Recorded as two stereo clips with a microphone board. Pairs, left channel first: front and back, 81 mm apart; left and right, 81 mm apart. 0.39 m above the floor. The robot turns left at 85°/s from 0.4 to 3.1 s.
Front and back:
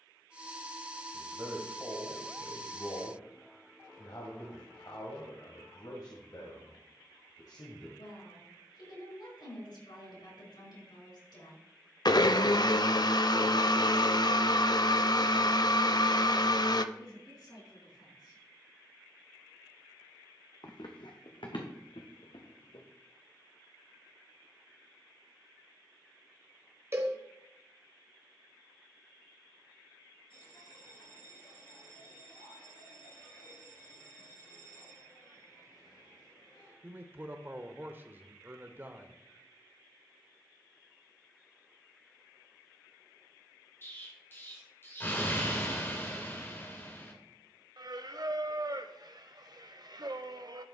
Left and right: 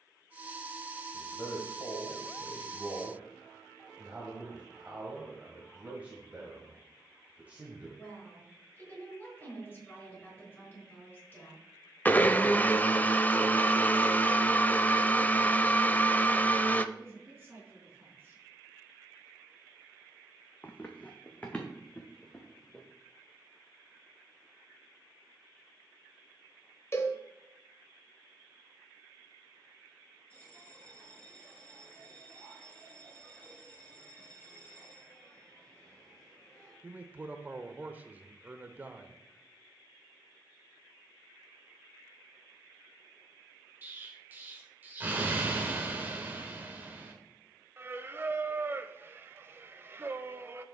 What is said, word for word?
It's very tall, very broad, and had a bit of power and a grace of bearing that seemed different. Well, you can do nothing with this riot about the drunken fellow's death. It was a good site for defense. We may put up our horses and earn a dime.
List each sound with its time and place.
1.1 s a man speaking: 145° left, 1.8 m; by 7.9 s 25° right, 1.8 m
8.0 s a woman speaking: 25° left, 5 m
12.1 s a blender: 25° left, 0.5 m
16.9 s a man speaking: 30° right, 3.5 m
20.6 s running footsteps: 25° left, 1.4 m; by 22.8 s 5° left, 2.5 m
26.9 s a cowbell: 130° left, 1.2 m
30.3 s a bell: 15° left, 5 m
36.8 s a man speaking: 140° right, 0.9 m
43.8 s an explosion: 40° right, 1.5 m
47.8 s singing: 150° right, 0.5 m